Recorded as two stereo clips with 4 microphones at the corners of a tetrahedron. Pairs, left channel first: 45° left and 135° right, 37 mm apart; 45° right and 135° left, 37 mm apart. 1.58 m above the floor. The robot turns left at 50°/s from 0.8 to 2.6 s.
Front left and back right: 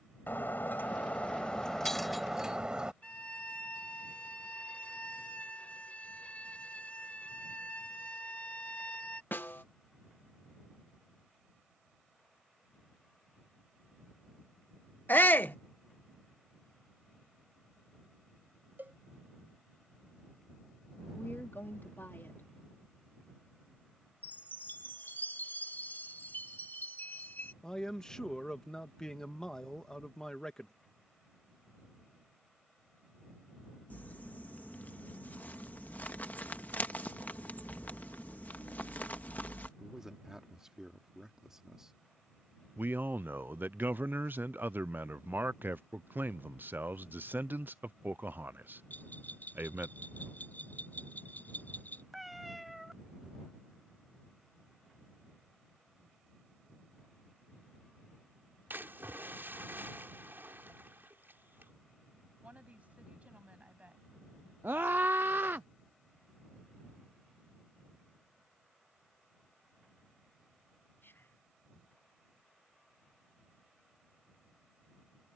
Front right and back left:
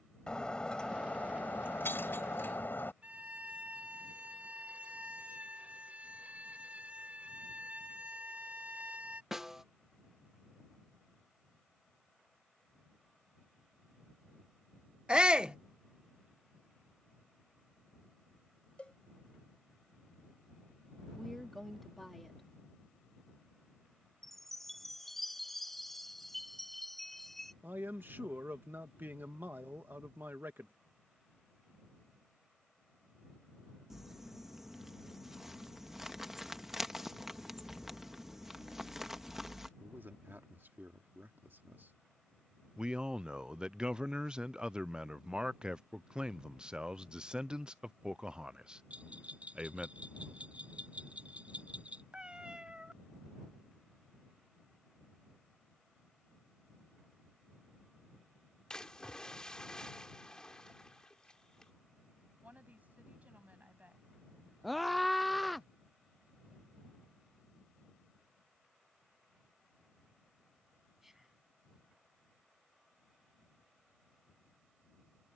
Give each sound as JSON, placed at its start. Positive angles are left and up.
{"t": 0.3, "sound": "breaking glass", "azimuth_deg": 20}
{"t": 3.0, "sound": "a violin", "azimuth_deg": 90}
{"t": 9.3, "sound": "a snare drum", "azimuth_deg": 60}
{"t": 15.1, "sound": "a shout", "azimuth_deg": 70}
{"t": 18.8, "sound": "a cowbell", "azimuth_deg": -100}
{"t": 21.1, "sound": "a woman speaking", "azimuth_deg": 45}
{"t": 24.2, "sound": "a chime", "azimuth_deg": 40}
{"t": 27.6, "sound": "a man speaking", "azimuth_deg": 120}
{"t": 33.9, "sound": "crumpling", "azimuth_deg": 60}
{"t": 39.8, "sound": "a man speaking", "azimuth_deg": 150}
{"t": 42.8, "sound": "a man speaking", "azimuth_deg": -160}
{"t": 48.9, "sound": "a bell", "azimuth_deg": 80}
{"t": 52.1, "sound": "a cat meowing", "azimuth_deg": 140}
{"t": 58.7, "sound": "a splash", "azimuth_deg": -115}
{"t": 62.4, "sound": "a woman speaking", "azimuth_deg": 180}
{"t": 64.6, "sound": "a scream", "azimuth_deg": -135}
{"t": 71.0, "sound": "whispering", "azimuth_deg": 55}